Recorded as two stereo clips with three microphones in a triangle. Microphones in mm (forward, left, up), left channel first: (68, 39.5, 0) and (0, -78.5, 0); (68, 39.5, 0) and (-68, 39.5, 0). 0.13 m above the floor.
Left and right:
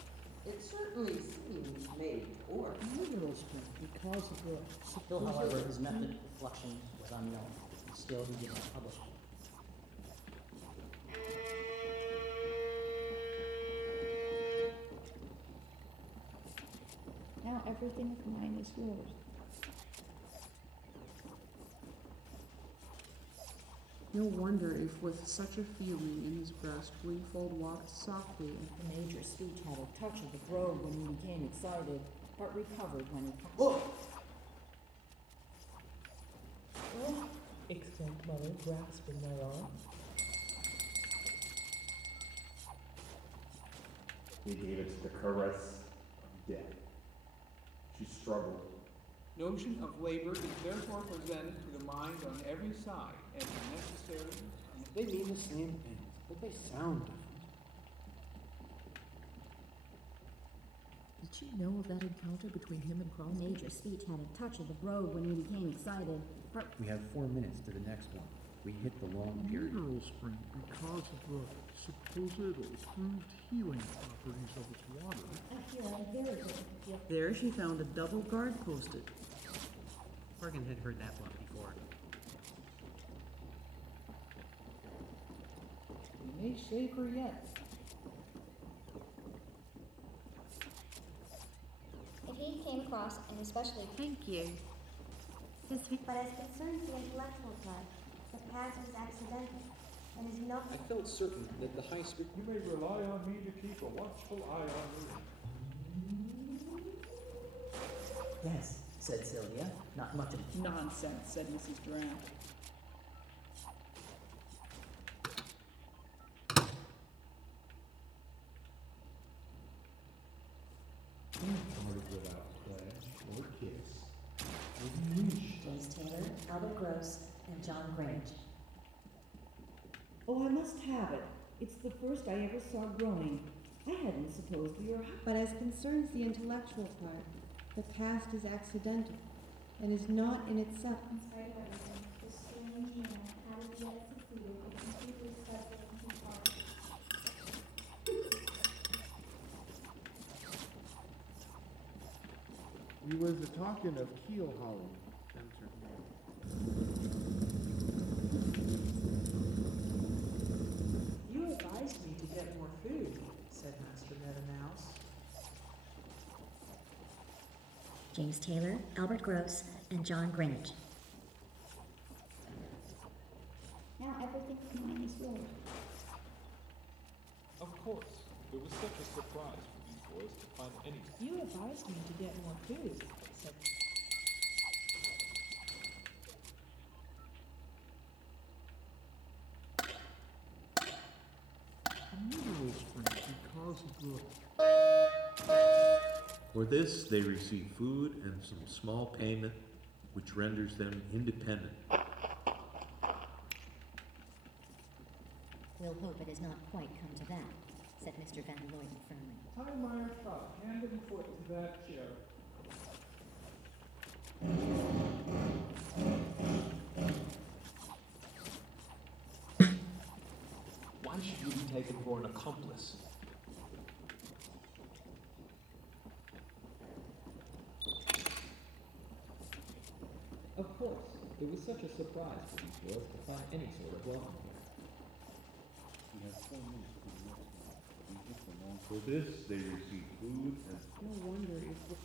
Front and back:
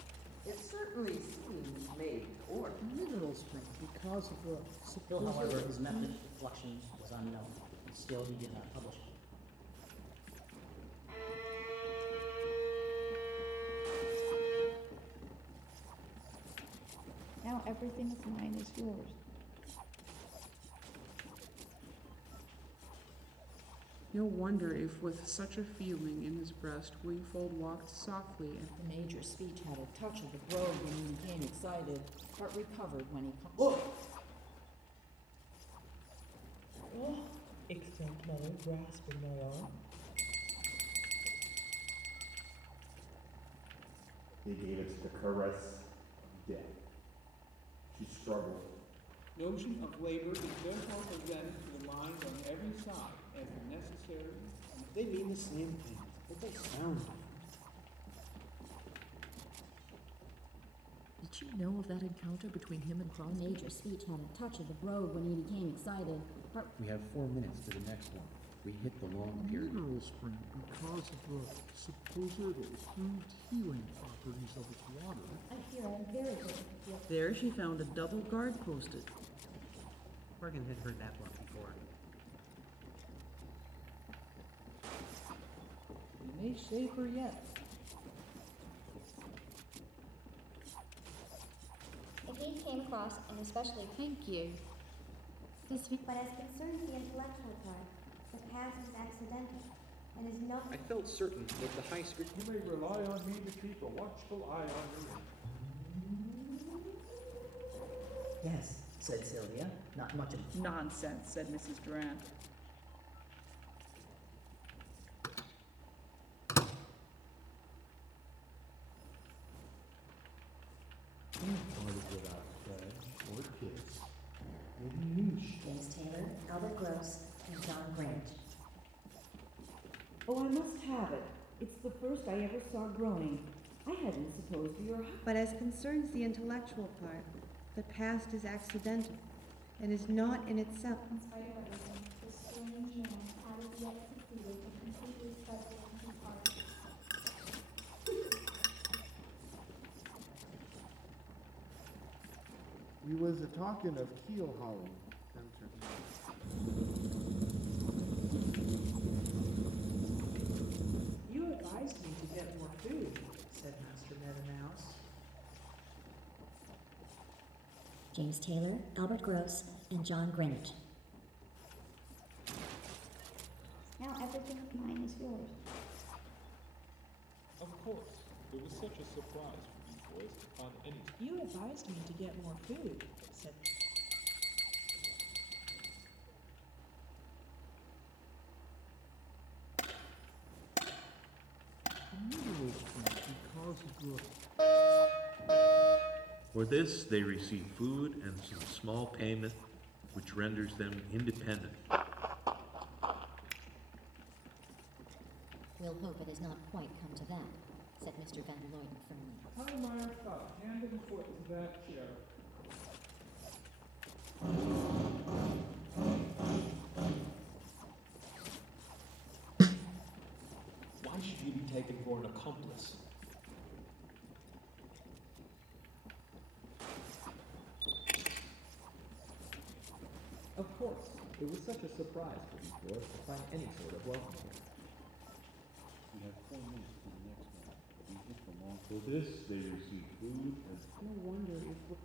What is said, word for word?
It certainly seems made for interesting because of the. Still, however, his method of deflection was unknown. And still, he did not publish it. Now everything of mine is yours. No wonder if with such a feeling in his breast, Wingfold walked softly. And the Major's speech had a touch of the brogue when he became excited, but recovered when he... Oh! Oh! exclaimed Mother, grasping their arm. He gave it the caress of death. She struggled. Notion of labor is therefore presented to the mind on every side as a necessary. They mean the same things, but they sound different. Did you know of that encounter between him and Cross? Major's speech had a touch of the brogue when he became excited. But we have four minutes to the next one. We hit the long period. Mineral spring, because of the supposed improved healing properties of its water. I feel I'm very good. Yep. There she found a double guard posted. Morgan had heard that one before. You may shave her yet. If he came across, and especially... Thank you. This week, but as concerns the intellectual type, the path is accidental, and is not... I felt certain that the high spirit... You may rely on me to keep a watchful eye on you. Yes, said Sylvia. Not much of... Nonsense, said Missus Durant. Without play or kiss. James Taylor, Albert Gross, and John Grant. Oh, I must have it. It's the first I ever saw growing. I hadn't supposed you were... But as concerns the intellectual part, the past is accidental, and is not in itself. In spite of everything, the strange man hadn't yet succeeded in completely settling his heart. We was a talking of Keel Hollow, answered You advised me to get more food, said Master Meadowmouse. James Taylor, Albert Gross, and John Greenwich. Now everything of mine is yours. Of course. It was such a surprise for these boys to find anything. You advised me to get more food, said... For this they receive food and some small payment, which renders them independent. We'll hope it has not quite come to that, said Mister Van Luyden firmly. Tie my thought hand and foot to that chair. Why should you be taken for an accomplice? Of course, it was such a surprise for these boys to find any sort of welcome here. We have four minutes to the next one. We hit the long. For this, they receive food and no wonder if the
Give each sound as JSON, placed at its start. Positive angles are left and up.
{"t": 0.5, "sound": "a woman speaking", "azimuth_deg": -70, "distance_m": 5.0}
{"t": 2.8, "sound": "a man speaking", "azimuth_deg": -120, "distance_m": 2.5}
{"t": 5.1, "sound": "a man speaking", "azimuth_deg": 180, "distance_m": 5.0}
{"t": 11.1, "sound": "a violin", "azimuth_deg": -110, "distance_m": 9.5}
{"t": 17.4, "sound": "a woman speaking", "azimuth_deg": -85, "distance_m": 2.5}
{"t": 24.1, "sound": "a woman speaking", "azimuth_deg": -100, "distance_m": 1.6}
{"t": 28.8, "sound": "a woman speaking", "azimuth_deg": 165, "distance_m": 3.0}
{"t": 33.6, "sound": "a shout", "azimuth_deg": 180, "distance_m": 7.0}
{"t": 36.9, "sound": "a woman speaking", "azimuth_deg": -5, "distance_m": 3.0}
{"t": 40.2, "sound": "tapping", "azimuth_deg": -175, "distance_m": 2.5}
{"t": 44.5, "sound": "a man speaking", "azimuth_deg": 160, "distance_m": 6.0}
{"t": 49.4, "sound": "a man speaking", "azimuth_deg": -30, "distance_m": 4.0}
{"t": 55.0, "sound": "a man speaking", "azimuth_deg": -15, "distance_m": 3.5}
{"t": 61.2, "sound": "a woman speaking", "azimuth_deg": 95, "distance_m": 1.3}
{"t": 63.3, "sound": "a woman speaking", "azimuth_deg": 10, "distance_m": 1.3}
{"t": 66.8, "sound": "a man speaking", "azimuth_deg": -55, "distance_m": 2.5}
{"t": 69.4, "sound": "a man speaking", "azimuth_deg": 170, "distance_m": 1.3}
{"t": 75.5, "sound": "a woman speaking", "azimuth_deg": -95, "distance_m": 4.0}
{"t": 77.1, "sound": "a woman speaking", "azimuth_deg": -65, "distance_m": 1.6}
{"t": 80.4, "sound": "a man speaking", "azimuth_deg": -40, "distance_m": 1.4}
{"t": 86.2, "sound": "a man speaking", "azimuth_deg": 140, "distance_m": 3.5}
{"t": 92.3, "sound": "a woman speaking", "azimuth_deg": 125, "distance_m": 3.5}
{"t": 94.0, "sound": "a woman speaking", "azimuth_deg": 170, "distance_m": 1.5}
{"t": 96.1, "sound": "a woman speaking", "azimuth_deg": -50, "distance_m": 7.0}
{"t": 100.7, "sound": "a man speaking", "azimuth_deg": 100, "distance_m": 2.0}
{"t": 102.3, "sound": "a man speaking", "azimuth_deg": -155, "distance_m": 5.5}
{"t": 105.4, "sound": "a whoosh", "azimuth_deg": -100, "distance_m": 7.5}
{"t": 108.4, "sound": "a man speaking", "azimuth_deg": 165, "distance_m": 6.0}
{"t": 110.5, "sound": "a woman speaking", "azimuth_deg": 95, "distance_m": 1.8}
{"t": 115.2, "sound": "a microwave", "azimuth_deg": -25, "distance_m": 0.9}
{"t": 121.4, "sound": "a man speaking", "azimuth_deg": -105, "distance_m": 4.5}
{"t": 125.6, "sound": "a woman speaking", "azimuth_deg": 180, "distance_m": 7.5}
{"t": 130.3, "sound": "a woman speaking", "azimuth_deg": -105, "distance_m": 2.5}
{"t": 135.3, "sound": "a woman speaking", "azimuth_deg": -85, "distance_m": 3.0}
{"t": 141.1, "sound": "a woman speaking", "azimuth_deg": -110, "distance_m": 7.5}
{"t": 146.4, "sound": "a clink", "azimuth_deg": 45, "distance_m": 0.8}
{"t": 148.1, "sound": "a giggle", "azimuth_deg": -140, "distance_m": 6.5}
{"t": 153.0, "sound": "a man speaking", "azimuth_deg": 125, "distance_m": 1.7}
{"t": 156.4, "sound": "a crack", "azimuth_deg": -165, "distance_m": 2.5}
{"t": 161.3, "sound": "a woman speaking", "azimuth_deg": 175, "distance_m": 7.5}
{"t": 168.1, "sound": "a woman speaking", "azimuth_deg": 160, "distance_m": 1.9}
{"t": 174.0, "sound": "a woman speaking", "azimuth_deg": -85, "distance_m": 4.0}
{"t": 177.6, "sound": "a man speaking", "azimuth_deg": -30, "distance_m": 3.5}
{"t": 181.2, "sound": "a woman speaking", "azimuth_deg": 140, "distance_m": 3.0}
{"t": 183.6, "sound": "tapping", "azimuth_deg": 150, "distance_m": 3.5}
{"t": 189.8, "sound": "a clunk", "azimuth_deg": -30, "distance_m": 3.5}
{"t": 192.1, "sound": "a man speaking", "azimuth_deg": -40, "distance_m": 1.2}
{"t": 194.6, "sound": "a fire alarm", "azimuth_deg": -60, "distance_m": 7.5}
{"t": 196.5, "sound": "a man speaking", "azimuth_deg": -105, "distance_m": 1.9}
{"t": 201.9, "sound": "running footsteps", "azimuth_deg": -95, "distance_m": 1.1}
{"t": 203.5, "sound": "a finger snap", "azimuth_deg": 90, "distance_m": 2.0}
{"t": 205.8, "sound": "a woman speaking", "azimuth_deg": 130, "distance_m": 2.5}
{"t": 209.5, "sound": "a man speaking", "azimuth_deg": 180, "distance_m": 7.5}
{"t": 214.4, "sound": "a drill", "azimuth_deg": -115, "distance_m": 6.5}
{"t": 219.6, "sound": "a snare drum", "azimuth_deg": 130, "distance_m": 0.8}
{"t": 221.0, "sound": "a man speaking", "azimuth_deg": -35, "distance_m": 4.5}
{"t": 227.8, "sound": "a camera shutter", "azimuth_deg": 0, "distance_m": 2.0}
{"t": 230.6, "sound": "a man speaking", "azimuth_deg": -115, "distance_m": 2.5}
{"t": 236.1, "sound": "a man speaking", "azimuth_deg": 125, "distance_m": 3.0}
{"t": 238.9, "sound": "a man speaking", "azimuth_deg": -45, "distance_m": 3.0}
{"t": 241.0, "sound": "a woman speaking", "azimuth_deg": 150, "distance_m": 3.0}